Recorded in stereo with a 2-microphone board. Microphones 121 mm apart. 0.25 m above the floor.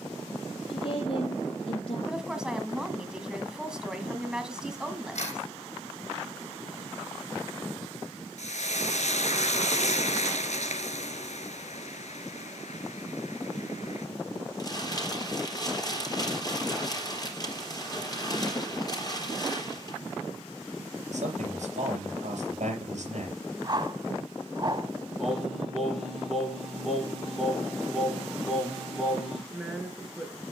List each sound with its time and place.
0.7 s a woman speaking: 50° left (ahead or behind), 5.5 m
2.1 s a woman speaking: 5° right (ahead or behind), 1.8 m
5.2 s a camera shutter: 70° left (ahead or behind), 6.5 m
8.4 s frying: 70° left (ahead or behind), 2.0 m
14.6 s crumpling: 30° left (ahead or behind), 4 m
21.1 s a man speaking: 70° right (ahead or behind), 5 m
23.6 s a whoosh: 35° right (ahead or behind), 0.9 m
25.2 s singing: centre (ahead or behind), 7.5 m
29.5 s a woman speaking: 5° right (ahead or behind), 3.5 m